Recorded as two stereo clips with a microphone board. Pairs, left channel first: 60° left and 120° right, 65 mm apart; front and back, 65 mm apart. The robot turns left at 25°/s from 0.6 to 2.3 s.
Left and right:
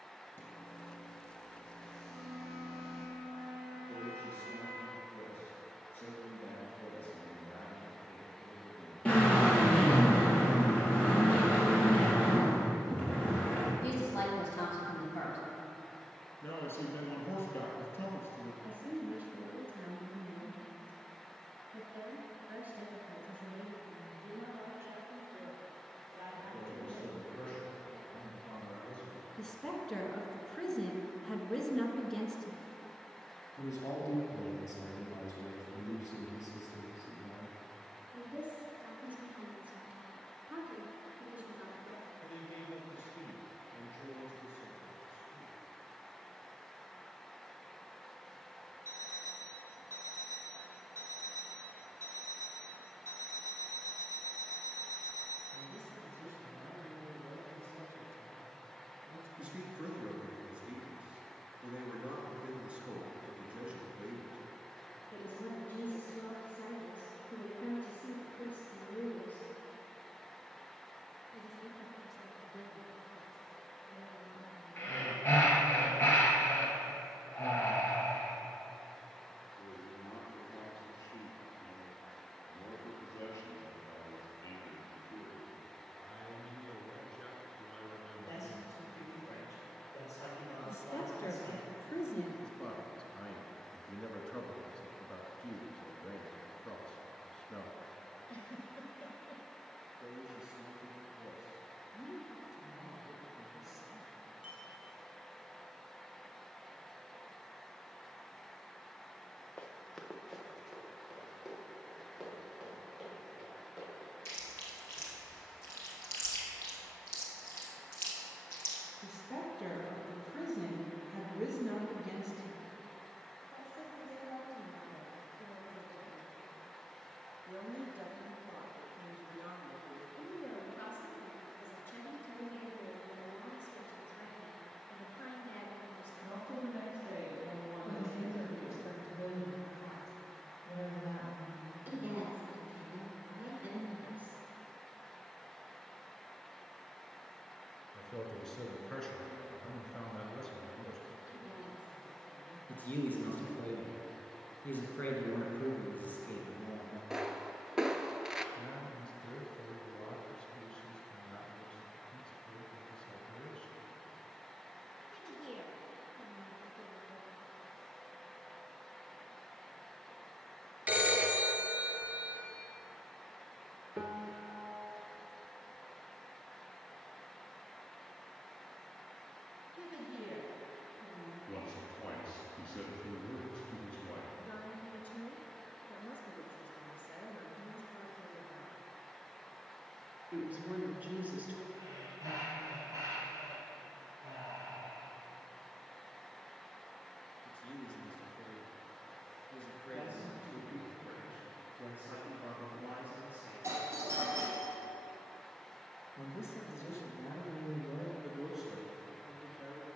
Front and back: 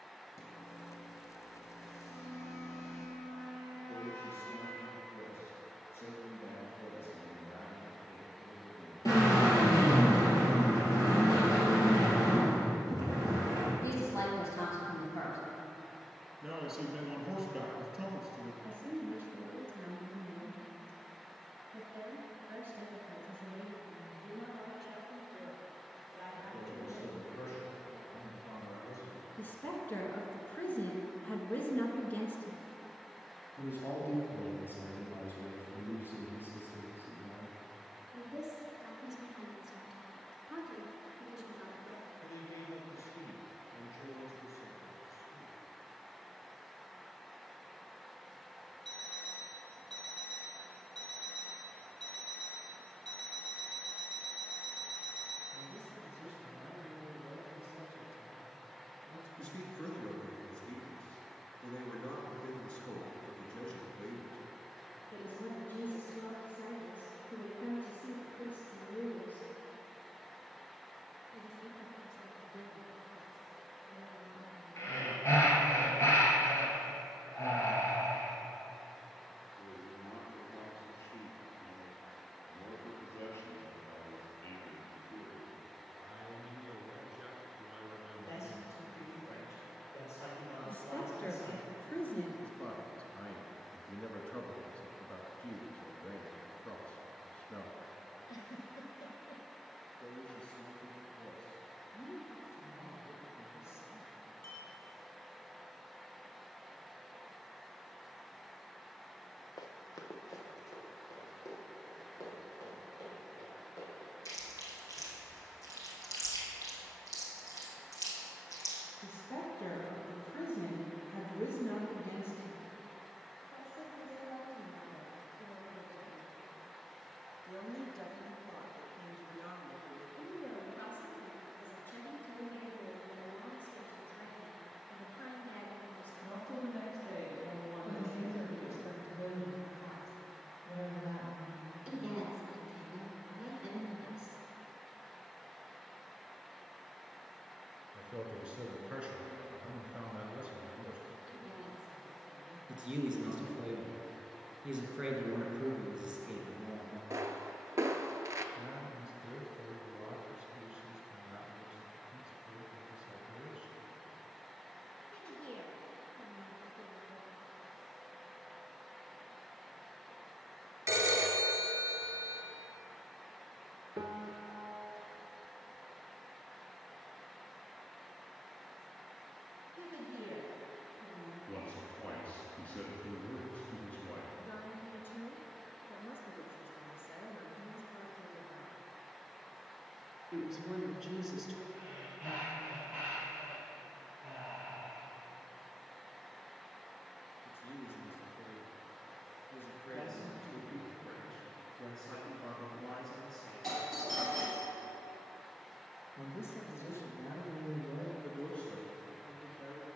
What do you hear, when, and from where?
0.4 s a microwave: 15° left, 2 m; by 3.1 s 25° right, 2 m
2.1 s a flute: 60° right, 1.8 m; by 4.9 s 65° right, 1.8 m
3.9 s a man speaking: 15° left, 2 m
9.1 s a drill: 10° right, 3 m
13.8 s a woman speaking: 10° left, 1.8 m
16.4 s a man speaking: 100° left, 1.8 m
18.6 s a woman speaking: 150° right, 1.5 m
24.1 s a woman speaking: 90° right, 1.9 m
26.3 s a man speaking: 5° right, 2.5 m
29.4 s a woman speaking: 10° right, 1.1 m
33.6 s a man speaking: 50° left, 2 m
38.1 s a woman speaking: 110° right, 1.4 m
42.2 s a man speaking: 15° left, 1.7 m
48.9 s an alarm clock: 80° right, 2.5 m
55.5 s a man speaking: 125° right, 2 m
59.4 s a man speaking: 60° right, 1.6 m
65.1 s a woman speaking: 30° left, 1.6 m
71.3 s a woman speaking: 145° left, 1.1 m
74.8 s breathing: 20° left, 1.6 m
79.6 s a man speaking: 40° left, 2 m
85.9 s a man speaking: 115° left, 1.1 m
88.3 s a man speaking: 25° left, 2.5 m
90.7 s a woman speaking: 55° left, 1.5 m
92.4 s a man speaking: 15° left, 1.1 m
98.3 s a giggle: 10° right, 1.1 m
100.0 s a man speaking: 55° right, 1.1 m
101.9 s a woman speaking: 30° right, 2 m
104.4 s a clink: 45° right, 2 m
109.6 s running footsteps: 10° right, 0.7 m; by 114.2 s 40° right, 6 m
114.2 s chewing: 15° left, 2 m
119.0 s a woman speaking: 35° right, 1.9 m
123.5 s a woman speaking: straight ahead, 1.8 m
127.5 s a woman speaking: 80° right, 1.2 m
130.2 s a woman speaking: 35° left, 1.8 m
136.2 s a woman speaking: 75° right, 1.7 m
137.8 s a woman speaking: 25° left, 2.5 m
141.8 s a woman speaking: 120° right, 1.7 m
147.9 s a man speaking: 130° left, 1.2 m
151.3 s a woman speaking: 125° right, 1.6 m
152.7 s a man speaking: 105° left, 1.8 m
157.1 s a pop: 160° left, 0.5 m
158.6 s a man speaking: 120° left, 1.4 m
165.1 s a woman speaking: 5° right, 1.0 m
170.9 s a phone ringing: 175° right, 1.1 m
174.0 s a piano: 175° right, 0.7 m
179.7 s a woman speaking: straight behind, 1.5 m
181.5 s a man speaking: 15° left, 1.4 m
184.4 s a woman speaking: 15° left, 1.2 m
190.3 s a woman speaking: 105° right, 1.2 m
191.7 s breathing: 105° right, 3 m
197.4 s a man speaking: 5° left, 1.2 m
199.9 s a man speaking: 80° right, 1.5 m
203.6 s a doorbell: 85° right, 2.5 m
206.2 s a man speaking: 35° left, 1.7 m
208.2 s a man speaking: 45° right, 1.3 m